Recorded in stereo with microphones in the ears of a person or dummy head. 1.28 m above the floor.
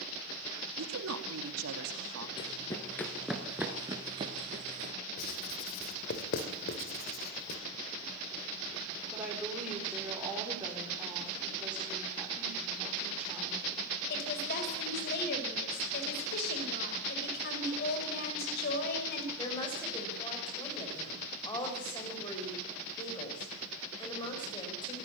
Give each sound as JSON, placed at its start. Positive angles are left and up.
{"t": 0.8, "sound": "a woman speaking", "side_deg": -80, "distance_m": 2.5}
{"t": 2.4, "sound": "running footsteps", "side_deg": 25, "distance_m": 1.4}
{"t": 5.2, "sound": "writing", "side_deg": 55, "distance_m": 2.5}
{"t": 9.1, "sound": "a woman speaking", "side_deg": -5, "distance_m": 4.5}
{"t": 14.1, "sound": "a woman speaking", "side_deg": 55, "distance_m": 5.5}
{"t": 19.4, "sound": "a woman speaking", "side_deg": 25, "distance_m": 5.0}